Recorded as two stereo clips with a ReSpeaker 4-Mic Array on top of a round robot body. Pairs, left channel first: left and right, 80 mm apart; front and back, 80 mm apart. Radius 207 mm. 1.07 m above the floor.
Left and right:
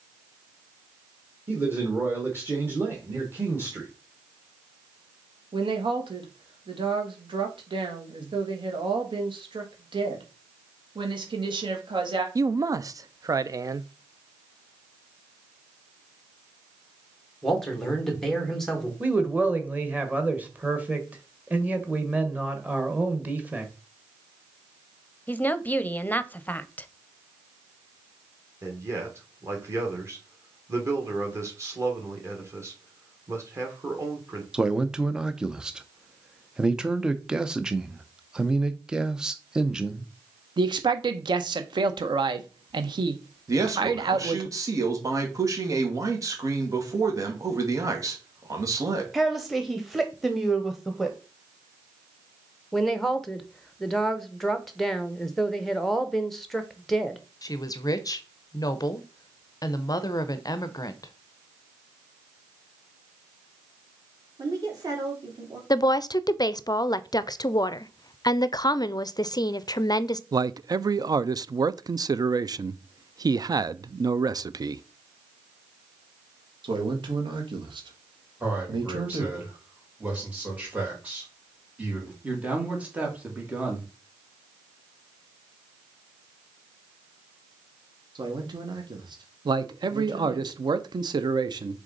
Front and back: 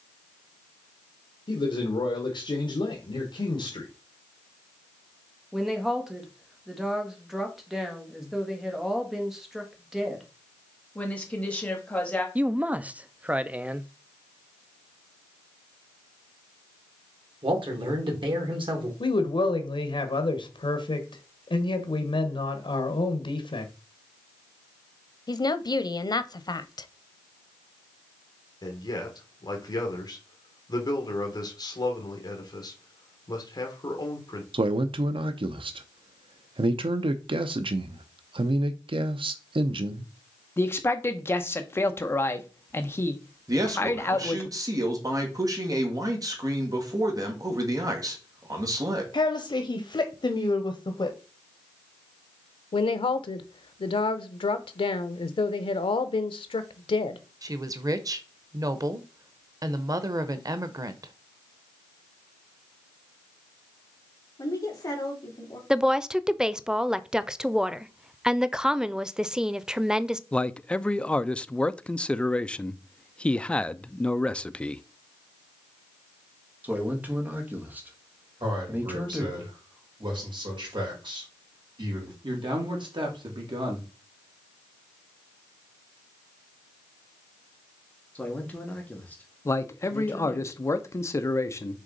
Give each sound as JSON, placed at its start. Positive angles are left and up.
{"t": 1.5, "sound": "a man speaking", "azimuth_deg": -25, "distance_m": 1.2}
{"t": 5.5, "sound": "a woman speaking", "azimuth_deg": -95, "distance_m": 1.6}
{"t": 10.9, "sound": "a woman speaking", "azimuth_deg": -75, "distance_m": 1.7}
{"t": 12.3, "sound": "a man speaking", "azimuth_deg": -115, "distance_m": 0.6}
{"t": 17.4, "sound": "a man speaking", "azimuth_deg": 175, "distance_m": 2.0}
{"t": 19.0, "sound": "a man speaking", "azimuth_deg": -20, "distance_m": 1.3}
{"t": 25.3, "sound": "a woman speaking", "azimuth_deg": 25, "distance_m": 0.8}
{"t": 28.6, "sound": "a man speaking", "azimuth_deg": -40, "distance_m": 1.9}
{"t": 34.5, "sound": "a man speaking", "azimuth_deg": -170, "distance_m": 0.5}
{"t": 40.6, "sound": "a man speaking", "azimuth_deg": -65, "distance_m": 0.8}
{"t": 43.5, "sound": "a man speaking", "azimuth_deg": -135, "distance_m": 1.7}
{"t": 49.1, "sound": "a woman speaking", "azimuth_deg": 0, "distance_m": 1.0}
{"t": 52.7, "sound": "a woman speaking", "azimuth_deg": 5, "distance_m": 0.6}
{"t": 57.4, "sound": "a woman speaking", "azimuth_deg": 135, "distance_m": 0.7}
{"t": 64.4, "sound": "a woman speaking", "azimuth_deg": -50, "distance_m": 2.5}
{"t": 65.7, "sound": "a woman speaking", "azimuth_deg": 100, "distance_m": 0.6}
{"t": 70.3, "sound": "a man speaking", "azimuth_deg": -75, "distance_m": 0.5}
{"t": 76.6, "sound": "a man speaking", "azimuth_deg": -110, "distance_m": 1.5}
{"t": 78.4, "sound": "a man speaking", "azimuth_deg": -165, "distance_m": 3.5}
{"t": 82.2, "sound": "a man speaking", "azimuth_deg": -160, "distance_m": 2.5}
{"t": 88.2, "sound": "a man speaking", "azimuth_deg": -70, "distance_m": 1.5}
{"t": 89.5, "sound": "a man speaking", "azimuth_deg": -60, "distance_m": 0.6}